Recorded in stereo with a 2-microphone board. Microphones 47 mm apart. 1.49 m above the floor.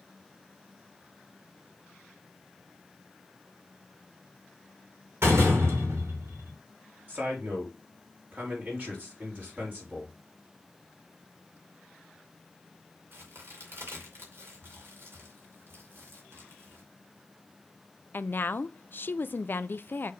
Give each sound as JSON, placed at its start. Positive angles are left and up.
{"t": 5.2, "sound": "a door slam", "side_deg": -65, "distance_m": 2.5}
{"t": 7.1, "sound": "a man speaking", "side_deg": -40, "distance_m": 4.0}
{"t": 13.1, "sound": "a crack", "side_deg": -55, "distance_m": 2.5}
{"t": 18.1, "sound": "a woman speaking", "side_deg": 45, "distance_m": 0.6}